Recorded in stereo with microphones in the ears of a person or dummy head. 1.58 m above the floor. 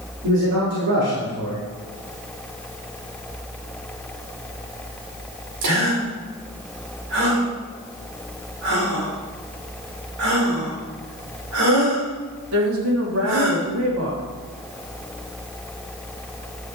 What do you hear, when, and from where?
0.2 s a man speaking: 65° right (ahead or behind), 4 m
5.6 s a gasp: 85° right, 4.5 m
12.5 s a woman speaking: 85° right, 3 m